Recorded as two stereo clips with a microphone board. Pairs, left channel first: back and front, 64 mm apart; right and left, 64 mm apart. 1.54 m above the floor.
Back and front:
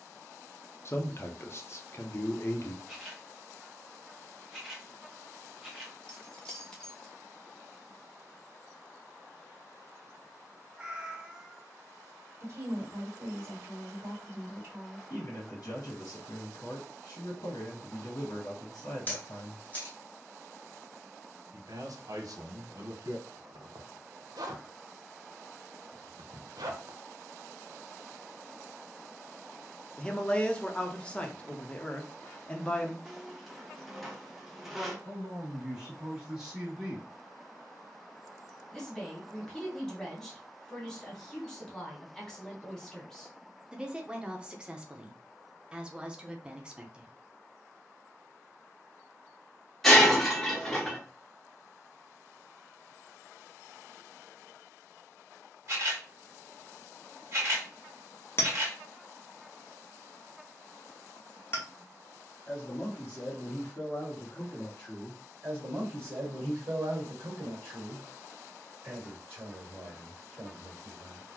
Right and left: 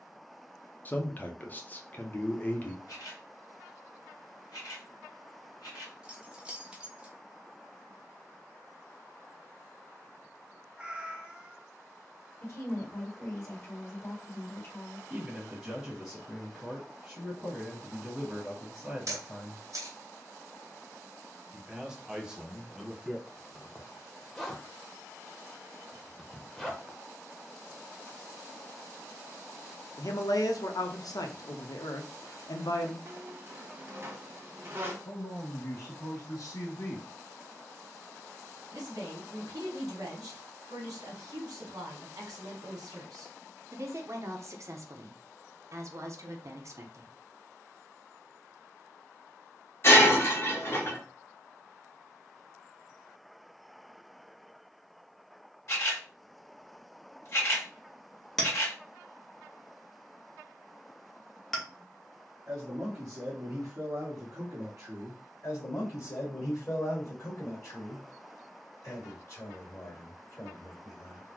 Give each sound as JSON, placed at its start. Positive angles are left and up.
{"t": 0.8, "sound": "a man speaking", "azimuth_deg": -145, "distance_m": 0.6}
{"t": 2.9, "sound": "a camera shutter", "azimuth_deg": -85, "distance_m": 1.6}
{"t": 6.0, "sound": "keys jangling", "azimuth_deg": 130, "distance_m": 0.8}
{"t": 10.8, "sound": "a cat meowing", "azimuth_deg": 50, "distance_m": 0.7}
{"t": 12.4, "sound": "a woman speaking", "azimuth_deg": -50, "distance_m": 1.8}
{"t": 15.1, "sound": "a man speaking", "azimuth_deg": 165, "distance_m": 1.4}
{"t": 19.1, "sound": "a camera shutter", "azimuth_deg": 120, "distance_m": 1.0}
{"t": 21.5, "sound": "a man speaking", "azimuth_deg": 10, "distance_m": 0.8}
{"t": 23.3, "sound": "a zipper", "azimuth_deg": -5, "distance_m": 0.8}
{"t": 30.0, "sound": "a man speaking", "azimuth_deg": -105, "distance_m": 0.6}
{"t": 33.0, "sound": "a squeak", "azimuth_deg": 90, "distance_m": 0.8}
{"t": 35.0, "sound": "a man speaking", "azimuth_deg": -80, "distance_m": 2.0}
{"t": 38.7, "sound": "a woman speaking", "azimuth_deg": 100, "distance_m": 1.5}
{"t": 43.7, "sound": "a woman speaking", "azimuth_deg": 70, "distance_m": 0.6}
{"t": 49.8, "sound": "breaking glass", "azimuth_deg": -100, "distance_m": 1.1}
{"t": 55.7, "sound": "a camera shutter", "azimuth_deg": -45, "distance_m": 1.7}
{"t": 58.4, "sound": "a clink", "azimuth_deg": -175, "distance_m": 0.9}
{"t": 62.5, "sound": "a man speaking", "azimuth_deg": 125, "distance_m": 1.2}
{"t": 65.4, "sound": "a man speaking", "azimuth_deg": -45, "distance_m": 1.8}